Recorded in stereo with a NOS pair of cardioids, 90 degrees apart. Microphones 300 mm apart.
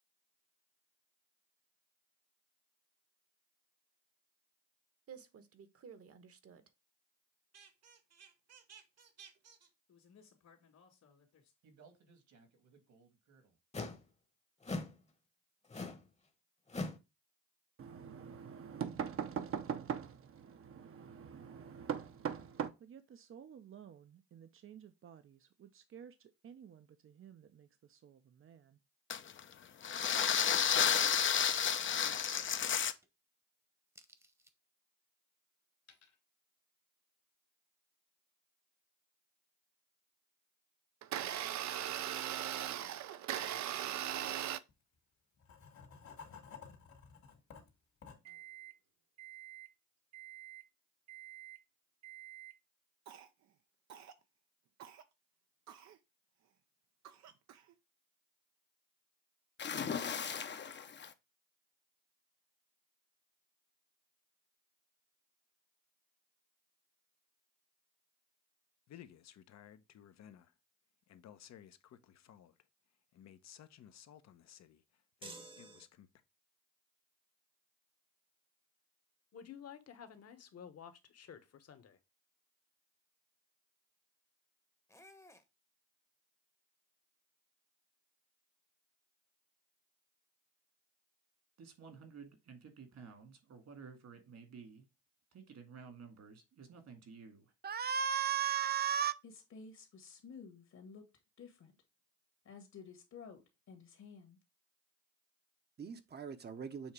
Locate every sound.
5.1 s a woman speaking: 50° right, 1.2 m
7.5 s a squeak: 55° right, 1.4 m
9.9 s a man speaking: 60° left, 2 m
11.6 s a man speaking: 70° right, 2 m
13.7 s a whoosh: 20° left, 1.0 m
17.8 s knocking: 45° right, 0.8 m
22.8 s a woman speaking: 45° right, 0.6 m
29.1 s crumpling: 40° left, 0.6 m
33.0 s a crack: 10° right, 1.0 m
35.9 s a dropped coin: 65° left, 2.5 m
41.0 s a blender: 65° right, 0.6 m
44.7 s writing: 65° left, 2 m
48.2 s a microwave: 60° right, 1.2 m
53.0 s a cough: 65° right, 0.6 m
59.6 s a splash: 35° left, 0.7 m
68.9 s a man speaking: 65° left, 0.8 m
75.2 s a chime: 15° right, 0.9 m
79.3 s a woman speaking: 55° left, 1.2 m
84.9 s a squeak: 10° left, 0.9 m
91.6 s a man speaking: 60° right, 1.9 m
97.6 s a shout: 35° right, 0.6 m
99.2 s a woman speaking: 60° left, 1.7 m
105.8 s a man speaking: 35° right, 0.8 m